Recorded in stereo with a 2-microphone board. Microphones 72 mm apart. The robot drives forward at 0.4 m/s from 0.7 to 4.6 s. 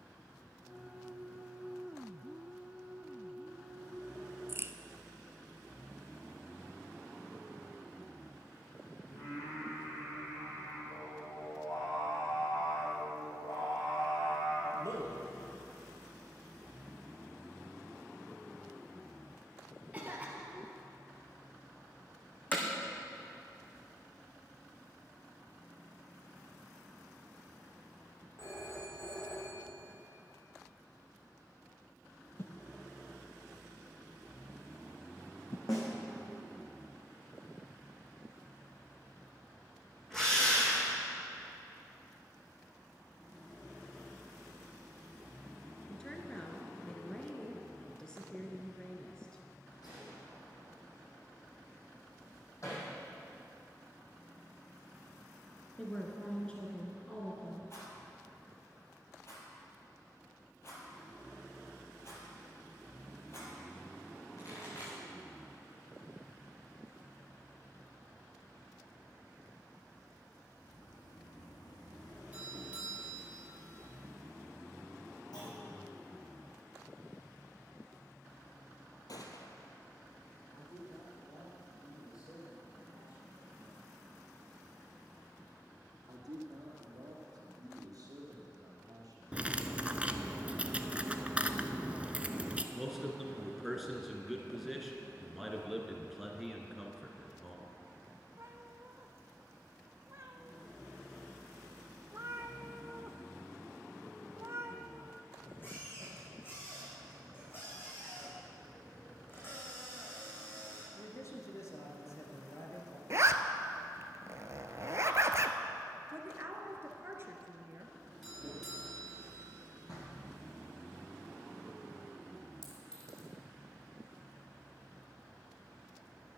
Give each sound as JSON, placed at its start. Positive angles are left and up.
{"t": 4.5, "sound": "a crack", "side_deg": -40, "distance_m": 0.6}
{"t": 9.1, "sound": "singing", "side_deg": 70, "distance_m": 4.5}
{"t": 14.8, "sound": "a man speaking", "side_deg": -50, "distance_m": 2.5}
{"t": 19.9, "sound": "a cough", "side_deg": -20, "distance_m": 3.0}
{"t": 22.5, "sound": "hammering", "side_deg": 25, "distance_m": 2.5}
{"t": 28.4, "sound": "a phone ringing", "side_deg": 55, "distance_m": 4.5}
{"t": 32.4, "sound": "a whoosh", "side_deg": 40, "distance_m": 0.8}
{"t": 35.7, "sound": "a snare drum", "side_deg": 55, "distance_m": 3.5}
{"t": 40.1, "sound": "a drill", "side_deg": 10, "distance_m": 4.5}
{"t": 45.9, "sound": "a woman speaking", "side_deg": 10, "distance_m": 1.4}
{"t": 49.8, "sound": "a gunshot", "side_deg": 70, "distance_m": 4.5}
{"t": 52.6, "sound": "hammering", "side_deg": 45, "distance_m": 4.0}
{"t": 55.8, "sound": "a woman speaking", "side_deg": 15, "distance_m": 1.5}
{"t": 57.7, "sound": "a rattle", "side_deg": 40, "distance_m": 3.5}
{"t": 64.4, "sound": "a pop", "side_deg": 50, "distance_m": 5.0}
{"t": 70.6, "sound": "footsteps", "side_deg": 85, "distance_m": 2.0}
{"t": 72.3, "sound": "a doorbell", "side_deg": -15, "distance_m": 3.0}
{"t": 75.3, "sound": "a clunk", "side_deg": 75, "distance_m": 5.0}
{"t": 79.1, "sound": "a gunshot", "side_deg": 65, "distance_m": 1.1}
{"t": 80.5, "sound": "a man speaking", "side_deg": 60, "distance_m": 4.5}
{"t": 86.1, "sound": "a man speaking", "side_deg": -60, "distance_m": 3.5}
{"t": 89.3, "sound": "cutlery clinking", "side_deg": -20, "distance_m": 0.6}
{"t": 92.7, "sound": "a man speaking", "side_deg": -5, "distance_m": 1.4}
{"t": 98.4, "sound": "a cat meowing", "side_deg": -40, "distance_m": 0.9}
{"t": 105.3, "sound": "a squeak", "side_deg": 30, "distance_m": 4.0}
{"t": 111.0, "sound": "a man speaking", "side_deg": 45, "distance_m": 1.8}
{"t": 113.1, "sound": "a zipper", "side_deg": -45, "distance_m": 0.6}
{"t": 116.1, "sound": "a woman speaking", "side_deg": -40, "distance_m": 1.4}
{"t": 118.2, "sound": "a doorbell", "side_deg": 0, "distance_m": 3.0}
{"t": 119.9, "sound": "knocking", "side_deg": 60, "distance_m": 3.0}
{"t": 122.6, "sound": "a clink", "side_deg": 10, "distance_m": 3.0}